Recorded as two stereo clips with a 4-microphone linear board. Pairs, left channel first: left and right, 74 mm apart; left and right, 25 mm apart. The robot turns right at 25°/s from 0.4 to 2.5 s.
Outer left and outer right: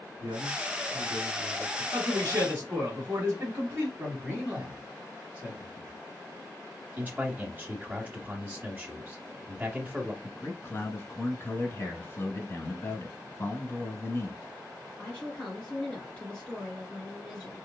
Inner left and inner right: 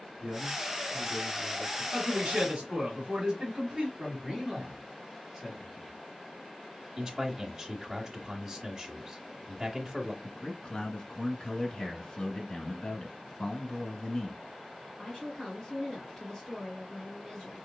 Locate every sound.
0.2 s a man speaking: 95° right, 1.6 m; by 1.8 s 60° right, 1.6 m
1.9 s a man speaking: 35° right (ahead or behind), 1.8 m; by 3.9 s 30° right (ahead or behind), 1.8 m
4.0 s a man speaking: 20° right (ahead or behind), 2 m
7.0 s a man speaking: 20° right (ahead or behind), 1.0 m
10.2 s a man speaking: 30° left (ahead or behind), 1.4 m
15.0 s a woman speaking: 15° left (ahead or behind), 3.5 m